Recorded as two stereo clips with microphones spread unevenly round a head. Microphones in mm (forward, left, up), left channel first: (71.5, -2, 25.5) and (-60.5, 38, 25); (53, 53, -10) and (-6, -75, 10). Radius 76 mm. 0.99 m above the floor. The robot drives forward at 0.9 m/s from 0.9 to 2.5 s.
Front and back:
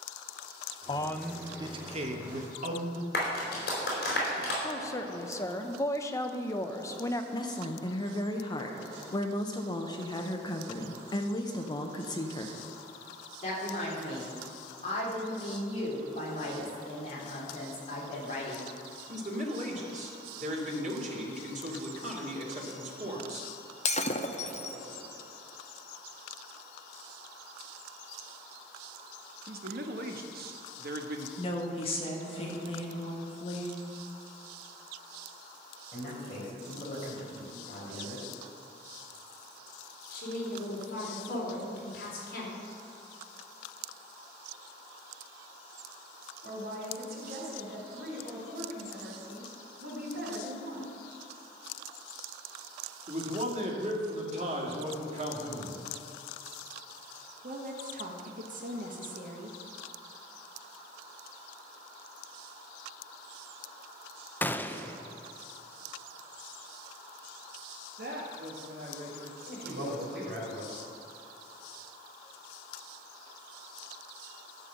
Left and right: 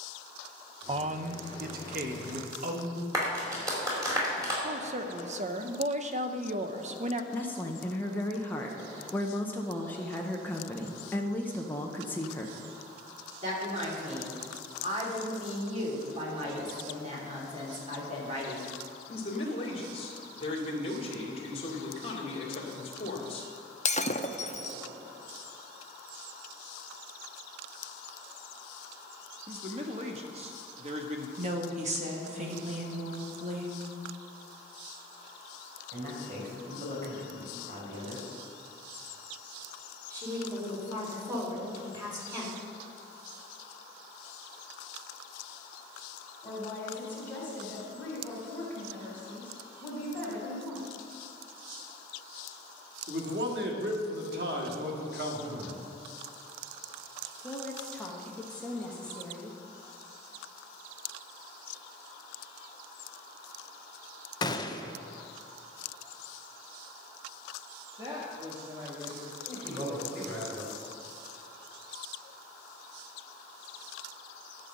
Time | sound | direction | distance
0.9 | a man speaking | 65° right | 0.6 m
3.1 | a clap | 45° right | 4.5 m
4.6 | a woman speaking | 80° right | 0.7 m
7.3 | a woman speaking | 15° left | 0.8 m
13.4 | a woman speaking | 70° right | 3.5 m
19.1 | a man speaking | 120° left | 2 m
23.9 | breaking glass | 20° left | 0.6 m
29.5 | a man speaking | 170° right | 1.2 m
31.4 | a woman speaking | 70° right | 1.9 m
35.9 | a man speaking | 75° right | 5 m
40.1 | a woman speaking | 45° right | 4 m
46.4 | a woman speaking | 145° left | 3.5 m
53.1 | a man speaking | 150° right | 2.0 m
57.4 | a woman speaking | 145° left | 1.4 m
64.4 | a gunshot | 50° left | 0.5 m
68.0 | a woman speaking | 175° left | 1.5 m
69.5 | a man speaking | 160° left | 4 m